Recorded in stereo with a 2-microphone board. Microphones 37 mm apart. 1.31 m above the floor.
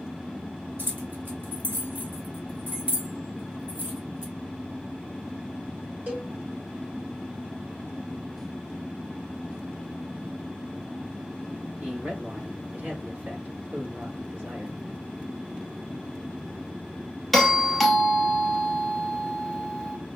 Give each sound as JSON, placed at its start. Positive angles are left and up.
{"t": 0.8, "sound": "keys jangling", "side_deg": -65, "distance_m": 1.5}
{"t": 6.1, "sound": "a cowbell", "side_deg": -55, "distance_m": 2.0}
{"t": 11.8, "sound": "a man speaking", "side_deg": -55, "distance_m": 3.0}
{"t": 17.3, "sound": "a doorbell", "side_deg": 5, "distance_m": 0.9}